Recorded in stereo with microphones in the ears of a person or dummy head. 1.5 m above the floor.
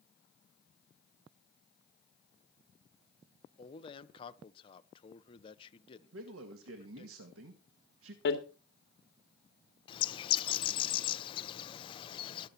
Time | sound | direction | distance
3.6 | a man speaking | 30° left (ahead or behind) | 1.3 m
6.1 | a man speaking | 85° right | 2.0 m
8.2 | hammering | 65° left (ahead or behind) | 2 m
9.9 | a bird | 30° left (ahead or behind) | 0.9 m